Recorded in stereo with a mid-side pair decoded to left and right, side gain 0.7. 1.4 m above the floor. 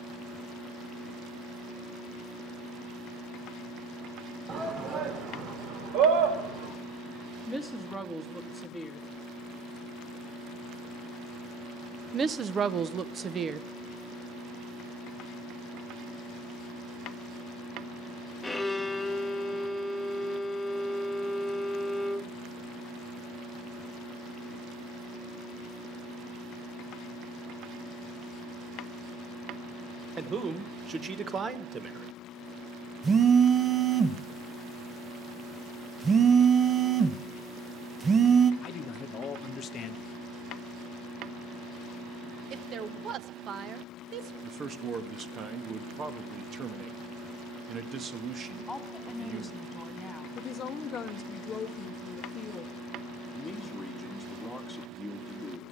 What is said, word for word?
Missus Ruggles looked severe. Missus Ruggles looked severe. And whom should she decline to marry? I do not at all understand. If there was a fire, this... The first war of this kind would probably terminate in a dissolution. I'll put a notice in the door now. With his own guns, we drove him from the field. In these regions, the rocks appeal to lose.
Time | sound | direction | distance
4.5 | a shout | 35° right | 1.3 m
7.5 | a woman speaking | straight ahead | 1.2 m
12.1 | a woman speaking | 30° right | 0.6 m
18.4 | a violin | 10° left | 0.6 m
30.2 | a man speaking | 30° right | 1.3 m
33.0 | a phone buzzing | 20° right | 0.8 m
38.6 | a man speaking | 45° left | 0.6 m
42.5 | a woman speaking | 45° right | 0.9 m
44.4 | a man speaking | 40° right | 1.0 m
48.7 | a woman speaking | 15° left | 1.9 m
50.4 | a woman speaking | 35° left | 0.8 m
53.3 | a man speaking | 15° left | 1.2 m